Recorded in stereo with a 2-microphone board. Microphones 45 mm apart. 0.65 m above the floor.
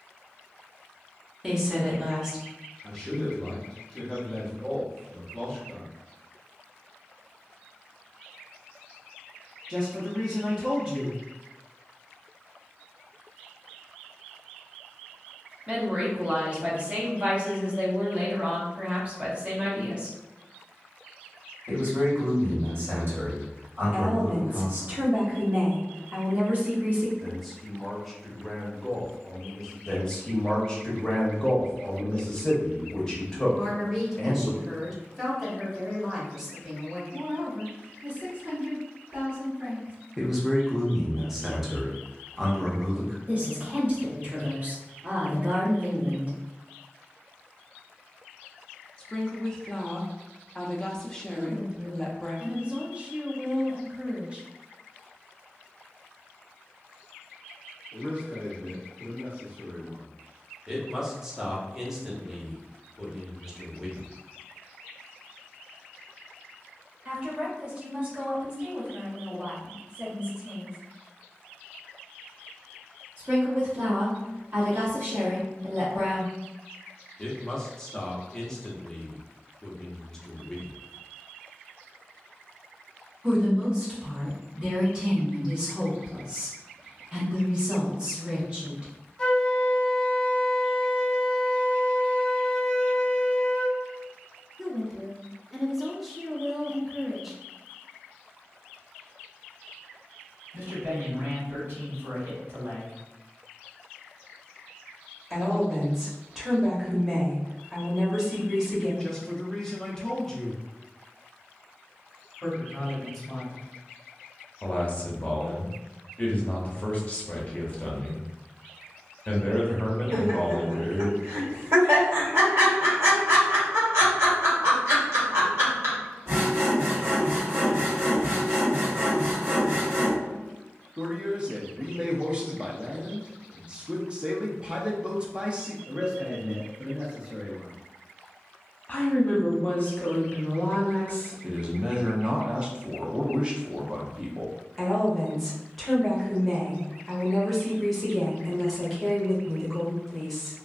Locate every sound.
1.4 s a woman speaking: 10° right (ahead or behind), 1.0 m
2.8 s a man speaking: 10° left (ahead or behind), 1.4 m
9.7 s a man speaking: 20° right (ahead or behind), 0.7 m
15.7 s a woman speaking: 25° right (ahead or behind), 0.9 m
21.7 s a man speaking: 60° right (ahead or behind), 1.8 m
23.9 s a woman speaking: 40° right (ahead or behind), 1.1 m
27.2 s a man speaking: centre (ahead or behind), 0.8 m
29.9 s a man speaking: 15° left (ahead or behind), 0.8 m
33.5 s a woman speaking: 10° right (ahead or behind), 1.0 m
37.1 s a woman speaking: 35° right (ahead or behind), 1.2 m
40.2 s a man speaking: 5° right (ahead or behind), 0.7 m
43.3 s a woman speaking: 35° right (ahead or behind), 1.4 m
49.0 s a woman speaking: 15° left (ahead or behind), 0.5 m
51.4 s a woman speaking: 20° right (ahead or behind), 0.6 m
57.9 s a man speaking: 40° right (ahead or behind), 1.5 m
60.7 s a man speaking: 10° right (ahead or behind), 0.9 m
67.0 s a woman speaking: 25° right (ahead or behind), 1.4 m
73.2 s a woman speaking: 45° right (ahead or behind), 1.1 m
77.2 s a man speaking: 15° left (ahead or behind), 0.6 m
83.2 s a woman speaking: 15° right (ahead or behind), 1.1 m
89.2 s a flute: 20° left (ahead or behind), 0.6 m
94.6 s a woman speaking: centre (ahead or behind), 0.6 m
100.5 s a man speaking: 55° right (ahead or behind), 1.7 m
105.3 s a woman speaking: 10° right (ahead or behind), 1.1 m
109.0 s a man speaking: 15° left (ahead or behind), 0.6 m
112.4 s a man speaking: 10° left (ahead or behind), 1.0 m
114.6 s a man speaking: 30° left (ahead or behind), 0.8 m
120.1 s laughter: 70° right (ahead or behind), 1.6 m
126.3 s sawing: 50° right (ahead or behind), 1.6 m
131.0 s a man speaking: 20° right (ahead or behind), 0.5 m
135.9 s a man speaking: 20° right (ahead or behind), 0.5 m
138.9 s a woman speaking: 40° left (ahead or behind), 0.9 m
141.4 s a man speaking: 20° right (ahead or behind), 0.6 m
144.8 s a woman speaking: 5° left (ahead or behind), 0.9 m